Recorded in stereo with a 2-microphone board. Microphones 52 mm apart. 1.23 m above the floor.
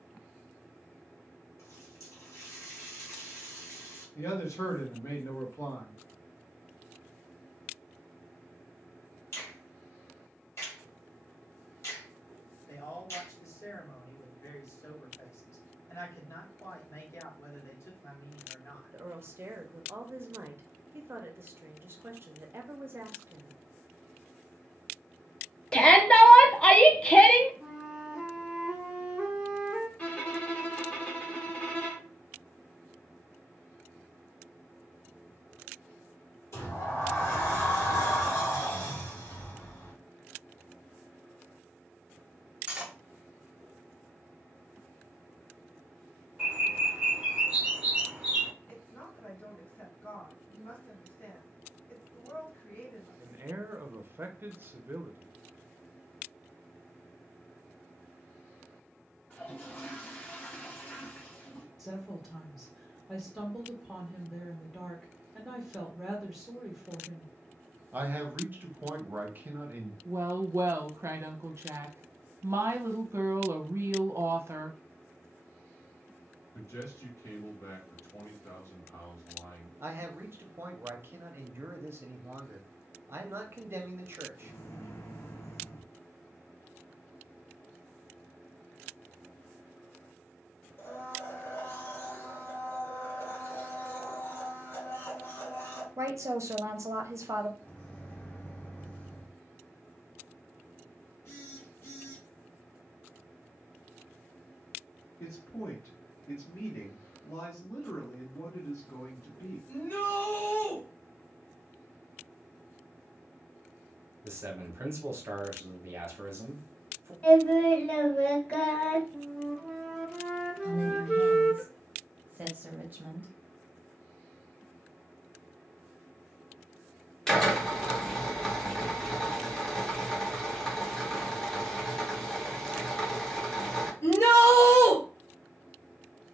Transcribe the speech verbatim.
The others heard it and made no reply. They all watched the ceremony with very sober faces, and I could not quite make out whether they took my meaning or not. The Earl stared with all his might. He thought it the strangest question that ever was asked him. Ten dollars? Are you kidding? Affected civility. Several times I stumbled upon him there in the dark, and I felt rather sorry for him. I have reached a point where I cannot endure. Well, well, cried Uncle Jack. My little girl a real author. Suggest you cable back the twenty thousand pounds lying. I have reached a point where I cannot endure this any longer. I am not condemning the church. Right so, Sir Lancelot, his father. Its point, its meaning, lies literally in what it is going to be. No! The seven principal stars of the aphorism. Come in your hands, said Sir Richmond.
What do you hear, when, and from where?
1.6 s a running tap: 70° left (ahead or behind), 1.3 m
4.2 s a man speaking: 60° left (ahead or behind), 0.9 m
9.3 s a finger snap: 55° left (ahead or behind), 1.4 m
12.7 s a man speaking: 65° left (ahead or behind), 1.1 m
18.9 s a woman speaking: 50° right (ahead or behind), 0.6 m
25.7 s a shout: 15° left (ahead or behind), 0.7 m
27.6 s a flute: 15° right (ahead or behind), 0.6 m
30.0 s a violin: 30° left (ahead or behind), 0.8 m
36.5 s a sliding door: 65° left (ahead or behind), 1.3 m
42.7 s cutlery clinking: 15° right (ahead or behind), 0.7 m
46.4 s a bird: 15° right (ahead or behind), 0.8 m
48.7 s a woman speaking: 40° left (ahead or behind), 1.5 m
53.2 s a man speaking: 45° right (ahead or behind), 0.5 m
59.3 s a toilet flushing: 40° left (ahead or behind), 0.9 m
61.8 s a woman speaking: 5° left (ahead or behind), 0.7 m
67.9 s a man speaking: 40° right (ahead or behind), 0.7 m
70.0 s a woman speaking: 60° right (ahead or behind), 0.6 m
76.5 s a man speaking: 75° left (ahead or behind), 1.3 m
79.8 s a man speaking: 50° right (ahead or behind), 0.7 m
84.4 s a microwave: 65° left (ahead or behind), 0.7 m
90.8 s a blender: 50° left (ahead or behind), 1.4 m
96.0 s a woman speaking: 70° right (ahead or behind), 0.6 m
97.6 s a microwave: 30° left (ahead or behind), 0.9 m
101.2 s a phone buzzing: 60° left (ahead or behind), 1.0 m
105.2 s a man speaking: 70° left (ahead or behind), 0.9 m
109.7 s a shout: 40° left (ahead or behind), 1.5 m
114.2 s a man speaking: 50° right (ahead or behind), 0.8 m
117.2 s singing: 30° left (ahead or behind), 1.3 m
119.1 s a flute: centre (ahead or behind), 0.5 m
120.6 s a woman speaking: 40° right (ahead or behind), 0.7 m
127.3 s a drill: 10° left (ahead or behind), 0.8 m
134.0 s a shout: 60° left (ahead or behind), 1.3 m